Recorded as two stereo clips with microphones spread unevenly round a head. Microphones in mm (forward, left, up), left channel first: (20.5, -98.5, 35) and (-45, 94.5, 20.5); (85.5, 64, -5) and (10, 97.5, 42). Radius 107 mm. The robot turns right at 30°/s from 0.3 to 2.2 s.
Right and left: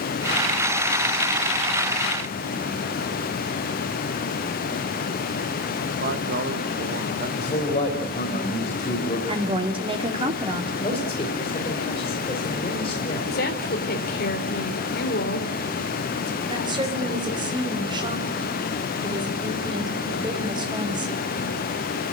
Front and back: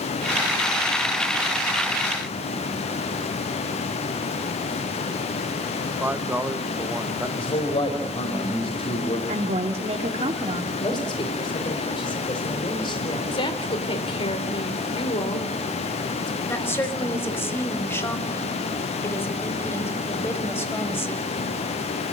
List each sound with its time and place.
6.0 s a man speaking: 75° left, 1.5 m
7.4 s a man speaking: 10° right, 4 m
9.3 s a woman speaking: 175° left, 2.5 m
10.8 s a man speaking: 5° right, 4.5 m
13.3 s a woman speaking: 25° right, 4 m
16.5 s a woman speaking: 40° left, 5 m